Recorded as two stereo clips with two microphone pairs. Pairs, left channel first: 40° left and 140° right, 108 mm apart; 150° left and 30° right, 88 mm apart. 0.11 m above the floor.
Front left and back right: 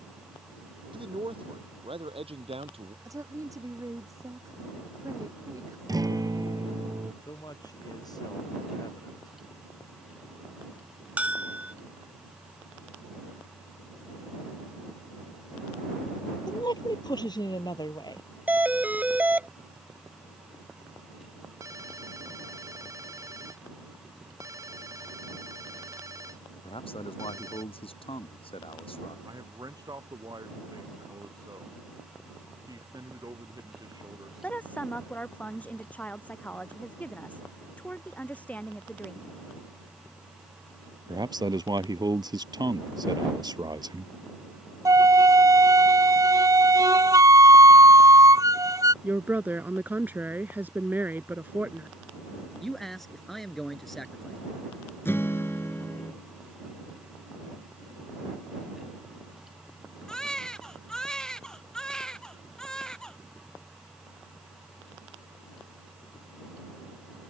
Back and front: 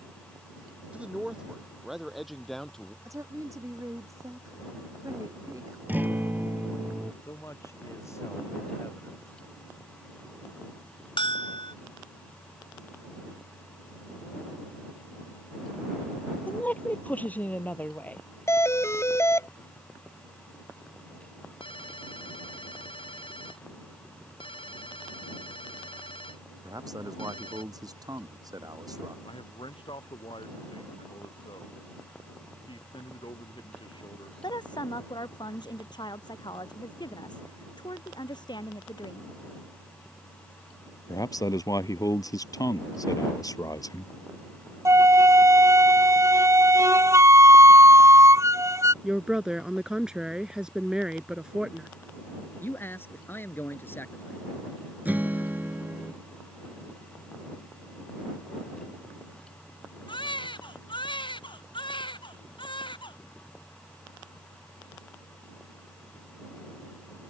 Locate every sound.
0.9 s a man speaking: 105° right; by 3.0 s 130° right
3.0 s a woman speaking: 80° right
5.9 s a guitar: 95° right
7.2 s a man speaking: 90° left
11.2 s a bell: 140° left
16.5 s a woman speaking: 80° left
18.5 s a doorbell: 155° left
21.6 s a ringtone: 160° left
26.6 s a man speaking: 10° left
29.2 s a man speaking: 170° left
34.4 s a woman speaking: 115° left
41.1 s a man speaking: straight behind
44.9 s a flute: 85° right
49.0 s a woman speaking: 95° right
52.6 s a man speaking: 120° left
55.0 s a guitar: 10° left
60.1 s a baby crying: 125° left